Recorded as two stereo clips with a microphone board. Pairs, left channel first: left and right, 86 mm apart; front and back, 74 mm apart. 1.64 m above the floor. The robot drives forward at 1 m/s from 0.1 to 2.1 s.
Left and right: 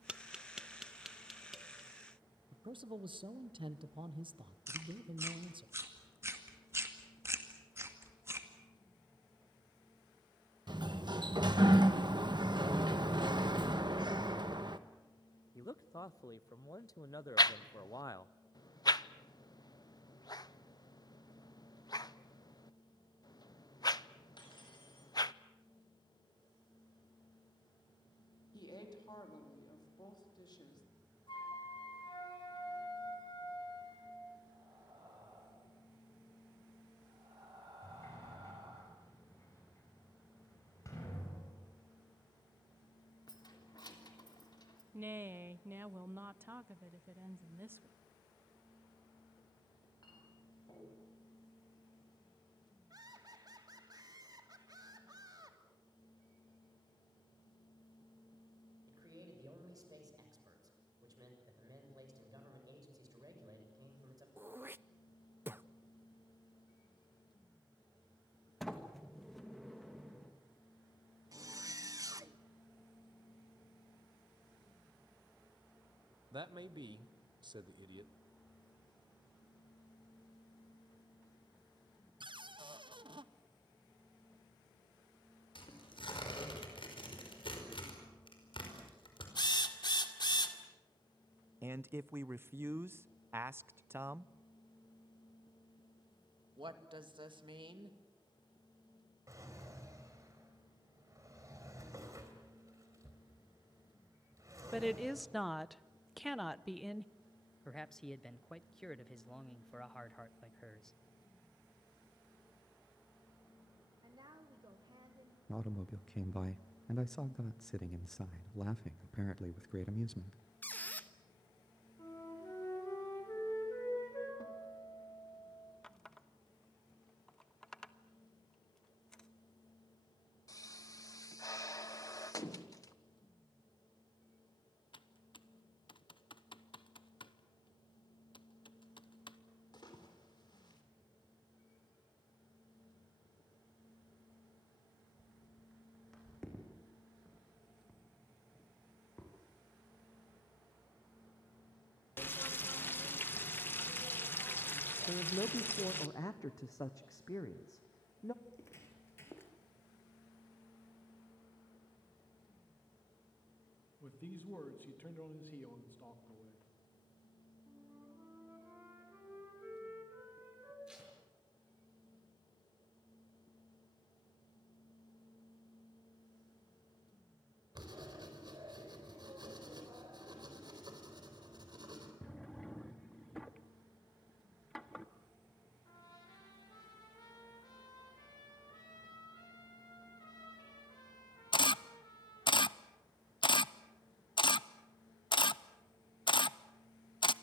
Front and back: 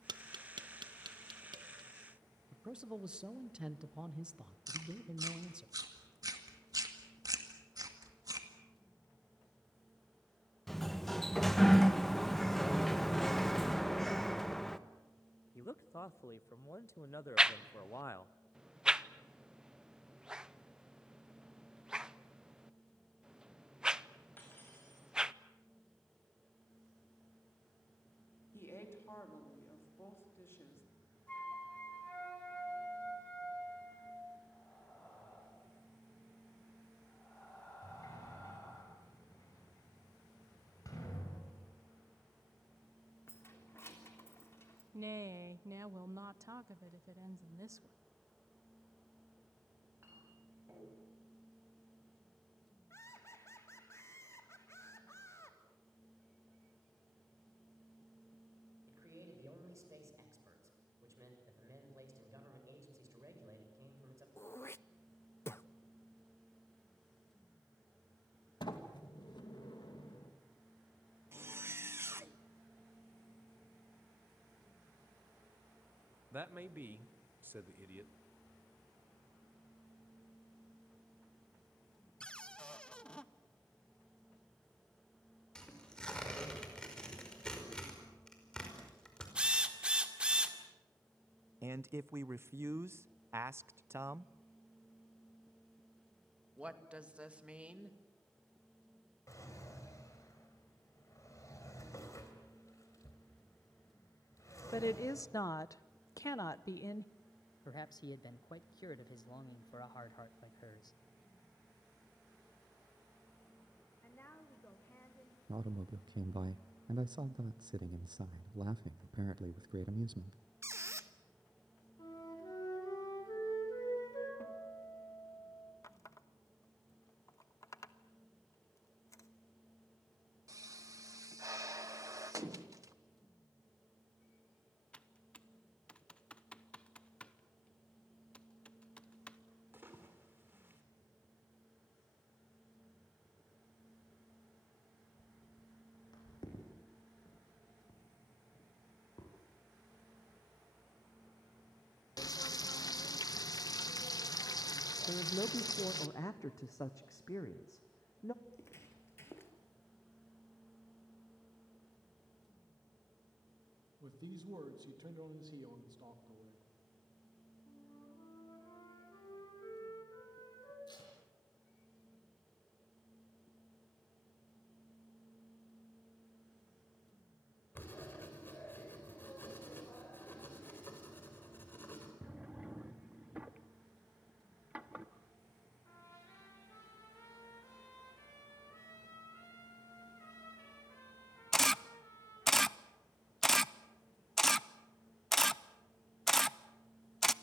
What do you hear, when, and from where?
0.1 s tapping: 165° right, 0.5 m; by 1.9 s 175° right, 2.5 m
2.5 s a man speaking: 105° right, 1.1 m
4.7 s chewing: 145° right, 2 m
10.7 s a sliding door: 85° right, 1.2 m
15.6 s a man speaking: 45° left, 0.6 m
17.4 s a whoosh: 105° left, 0.5 m
24.4 s cutlery clinking: 65° left, 7 m
28.5 s a woman speaking: 55° left, 4 m
31.3 s a flute: 75° left, 6.5 m
34.5 s breathing: 70° right, 8.5 m
37.8 s a sliding door: 40° left, 6 m
43.3 s keys jangling: 55° left, 3.5 m
44.9 s a woman speaking: 145° right, 0.7 m
49.7 s a clink: 125° left, 8 m
52.9 s laughter: 50° right, 3 m
58.9 s a man speaking: 135° right, 6.5 m
64.4 s throat clearing: 40° right, 0.5 m
68.6 s a sliding door: straight ahead, 2.5 m
71.3 s a zipper: 130° right, 0.7 m
76.3 s a man speaking: 115° right, 0.9 m
82.2 s a cupboard door: 80° right, 0.9 m
85.5 s tearing paper: 80° left, 5 m
89.3 s a drill: 105° left, 2 m
91.6 s a man speaking: 140° right, 0.5 m
96.6 s a woman speaking: 105° right, 2 m
99.3 s a drawer: 45° right, 3.5 m
104.7 s a woman speaking: straight ahead, 0.7 m
107.7 s a man speaking: 5° left, 0.7 m
114.0 s a woman speaking: 60° right, 1.5 m
115.5 s a man speaking: 175° left, 0.5 m
120.6 s a squeak: 150° left, 1.1 m
122.0 s a flute: 35° left, 6 m
124.4 s a guitar: 55° left, 1.8 m
125.8 s a running tap: 10° left, 1.0 m
130.5 s a pop: 140° left, 1.2 m
134.9 s typing on a keyboard: 75° left, 0.9 m
139.7 s a splash: 120° left, 3.5 m
145.2 s footsteps: 5° right, 4.5 m; by 149.3 s 20° left, 5.5 m
152.2 s frying: 25° left, 0.8 m
155.1 s a man speaking: 40° left, 0.9 m
158.4 s footsteps: 40° left, 2.5 m
164.0 s a man speaking: 160° left, 3 m
167.7 s a flute: 30° right, 5.5 m
170.9 s tape being pulled: 10° right, 7 m
177.8 s writing: 60° right, 4 m
182.2 s a drawer: 170° left, 1.1 m
185.8 s a trumpet: 50° left, 7.5 m
191.5 s a camera shutter: 85° left, 0.5 m